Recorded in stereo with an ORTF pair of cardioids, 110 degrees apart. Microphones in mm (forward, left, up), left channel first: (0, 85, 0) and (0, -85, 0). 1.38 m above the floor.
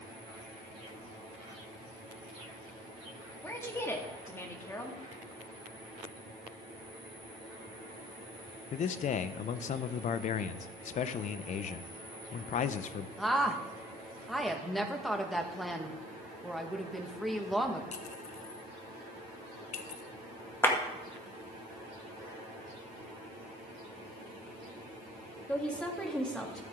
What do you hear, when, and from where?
3.4 s a woman speaking: 15° left, 2 m
8.7 s a man speaking: 45° left, 0.7 m
13.2 s a woman speaking: straight ahead, 1.7 m
17.9 s a clink: 45° left, 1.1 m
20.6 s a clap: 15° left, 1.7 m
25.5 s a woman speaking: 5° left, 2.5 m